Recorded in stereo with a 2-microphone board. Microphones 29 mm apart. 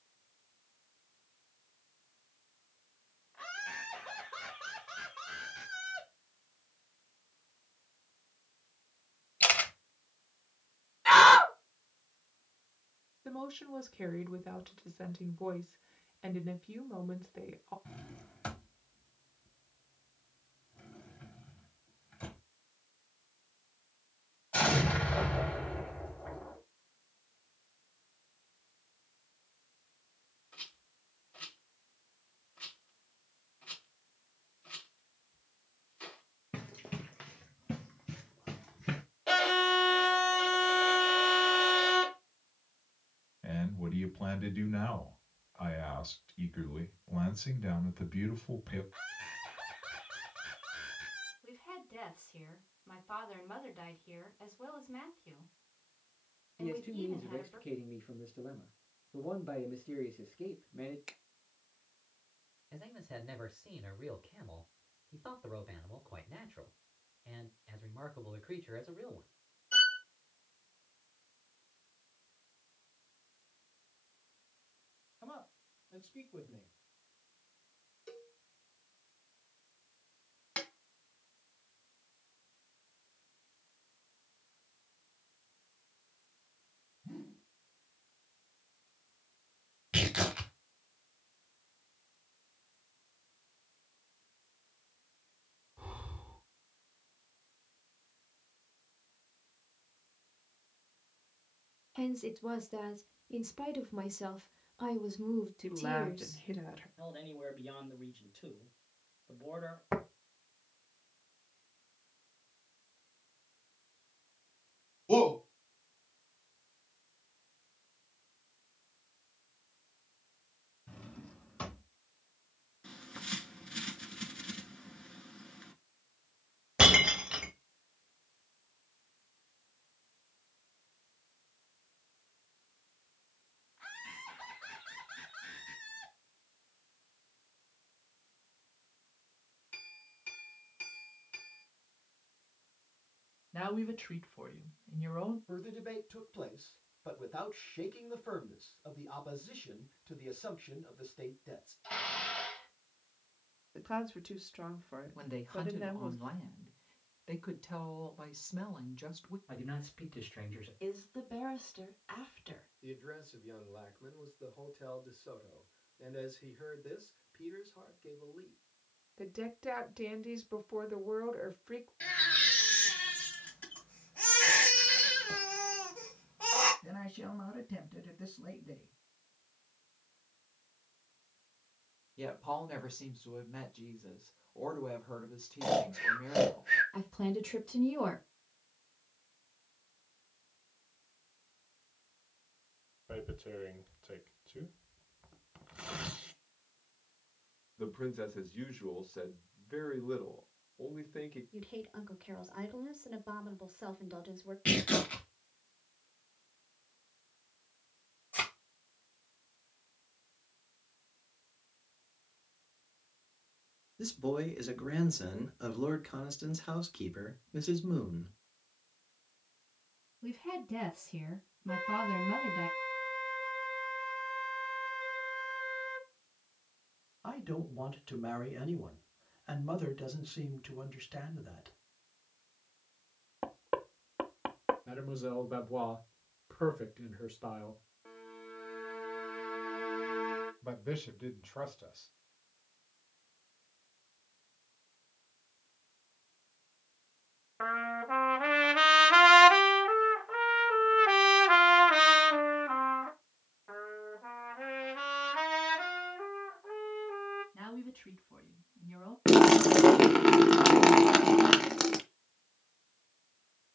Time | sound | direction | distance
3.3 | laughter | 40° left (ahead or behind) | 1.5 m
9.4 | a camera shutter | 65° left (ahead or behind) | 0.5 m
11.1 | a scream | 10° left (ahead or behind) | 0.9 m
13.2 | a woman speaking | 5° right (ahead or behind) | 0.9 m
17.9 | a drawer | 45° left (ahead or behind) | 0.7 m
24.5 | an explosion | 60° left (ahead or behind) | 1.8 m
30.5 | a rattle | 50° left (ahead or behind) | 1.3 m
36.5 | running footsteps | 60° left (ahead or behind) | 1.3 m
39.3 | a violin | 20° left (ahead or behind) | 1.1 m
43.4 | a man speaking | 30° left (ahead or behind) | 1.5 m
48.9 | laughter | 35° right (ahead or behind) | 1.1 m
51.4 | a woman speaking | 55° left (ahead or behind) | 2.5 m
56.6 | a man speaking | 50° left (ahead or behind) | 1.8 m
61.1 | a finger snap | 15° right (ahead or behind) | 0.6 m
62.7 | a man speaking | 20° right (ahead or behind) | 1.5 m
69.7 | a violin | 55° left (ahead or behind) | 1.7 m
75.2 | a man speaking | 50° left (ahead or behind) | 2.5 m
78.1 | a cowbell | 25° left (ahead or behind) | 0.5 m
80.6 | a snare drum | 50° left (ahead or behind) | 1.7 m
87.0 | a whoosh | 10° left (ahead or behind) | 2.5 m
89.9 | tearing paper | 30° right (ahead or behind) | 1.6 m
95.8 | breathing | 40° right (ahead or behind) | 0.8 m
102.0 | a woman speaking | 10° right (ahead or behind) | 0.8 m
105.6 | a woman speaking | 30° left (ahead or behind) | 1.2 m
107.0 | a man speaking | 10° left (ahead or behind) | 1.1 m
109.9 | tapping | 5° left (ahead or behind) | 1.2 m
115.1 | a shout | 50° left (ahead or behind) | 2 m
120.9 | a drawer | 45° left (ahead or behind) | 1.2 m
122.8 | a bird | 25° left (ahead or behind) | 1.0 m
126.8 | breaking glass | 25° right (ahead or behind) | 0.7 m
133.8 | laughter | 45° left (ahead or behind) | 3 m
139.7 | a clink | 65° left (ahead or behind) | 2.5 m
143.5 | a woman speaking | 50° left (ahead or behind) | 1.2 m
145.5 | a man speaking | 50° left (ahead or behind) | 2 m
151.8 | dishes clattering | 35° left (ahead or behind) | 1.0 m
153.8 | a woman speaking | 20° right (ahead or behind) | 0.8 m
155.2 | a woman speaking | 20° left (ahead or behind) | 1.1 m
159.5 | a man speaking | 50° left (ahead or behind) | 3 m
160.8 | a woman speaking | 45° left (ahead or behind) | 3 m
162.8 | a man speaking | 30° left (ahead or behind) | 2.5 m
169.2 | a woman speaking | 30° right (ahead or behind) | 0.9 m
172.0 | a baby crying | 65° left (ahead or behind) | 1.6 m
176.8 | a man speaking | 50° left (ahead or behind) | 3.5 m
182.2 | a woman speaking | 25° left (ahead or behind) | 1.4 m
185.6 | snoring | 5° left (ahead or behind) | 1.9 m
186.9 | a woman speaking | 25° left (ahead or behind) | 1.0 m
193.1 | tearing paper | 40° right (ahead or behind) | 0.7 m
197.8 | a man speaking | 35° left (ahead or behind) | 1.5 m
201.5 | a woman speaking | 35° right (ahead or behind) | 1.0 m
204.7 | tearing paper | 50° left (ahead or behind) | 1.7 m
208.3 | a thud | 75° left (ahead or behind) | 2 m
214.0 | a man speaking | 10° right (ahead or behind) | 0.8 m
220.2 | a woman speaking | 5° right (ahead or behind) | 2 m
221.7 | a flute | 30° left (ahead or behind) | 1.2 m
227.2 | a man speaking | 10° left (ahead or behind) | 2 m
233.4 | knocking | 30° right (ahead or behind) | 0.5 m
234.9 | a man speaking | 15° right (ahead or behind) | 1.0 m
238.1 | a violin | 35° left (ahead or behind) | 0.6 m
240.6 | a man speaking | centre (ahead or behind) | 1.5 m
247.6 | a trumpet | 25° right (ahead or behind) | 0.6 m
253.7 | a trumpet | 30° left (ahead or behind) | 1.8 m
257.5 | a woman speaking | 55° left (ahead or behind) | 3 m
259.2 | a splash | 10° left (ahead or behind) | 0.6 m